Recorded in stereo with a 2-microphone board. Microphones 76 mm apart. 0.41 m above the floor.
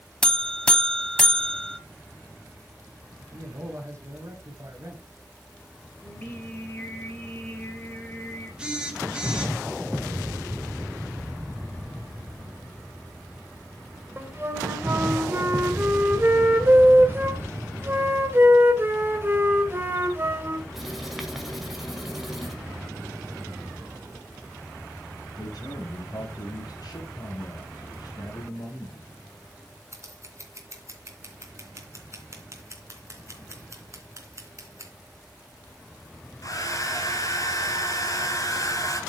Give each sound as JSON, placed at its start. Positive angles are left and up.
{"t": 0.2, "sound": "a buzzer", "side_deg": 15, "distance_m": 0.7}
{"t": 3.2, "sound": "a man speaking", "side_deg": -40, "distance_m": 3.0}
{"t": 6.0, "sound": "singing", "side_deg": 25, "distance_m": 2.5}
{"t": 8.6, "sound": "a phone buzzing", "side_deg": -10, "distance_m": 1.7}
{"t": 14.2, "sound": "a flute", "side_deg": -30, "distance_m": 1.8}
{"t": 20.7, "sound": "writing", "side_deg": 0, "distance_m": 2.0}
{"t": 25.4, "sound": "a man speaking", "side_deg": 65, "distance_m": 2.5}
{"t": 29.9, "sound": "scissors", "side_deg": -40, "distance_m": 2.5}
{"t": 36.4, "sound": "a hair dryer", "side_deg": 50, "distance_m": 2.0}